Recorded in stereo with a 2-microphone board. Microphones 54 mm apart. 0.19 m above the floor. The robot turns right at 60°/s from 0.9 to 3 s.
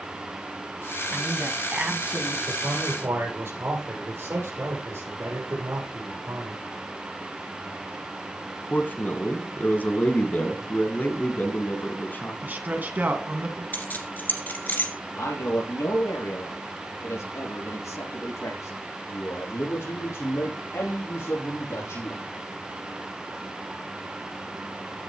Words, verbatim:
I mean, absolute. The fun required was offered with such delicacy that it could not be declined. Fortunately, there was a lady there who had lately been delivered her child. Stretched out on the... I know of no area that has ever been accepted in text. You are at liberty to make any use of them that you like.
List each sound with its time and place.
1.1 s a man speaking: 110° right, 1.9 m; by 2.4 s 40° right, 1.9 m
2.5 s a man speaking: 80° right, 5.5 m; by 6.6 s 50° right, 5.5 m
8.7 s a man speaking: 35° left (ahead or behind), 1.8 m
12.4 s a man speaking: 35° right (ahead or behind), 2 m
13.7 s keys jangling: 35° left (ahead or behind), 2.5 m
15.2 s a man speaking: 70° left (ahead or behind), 4.5 m
19.1 s a man speaking: 65° left (ahead or behind), 6 m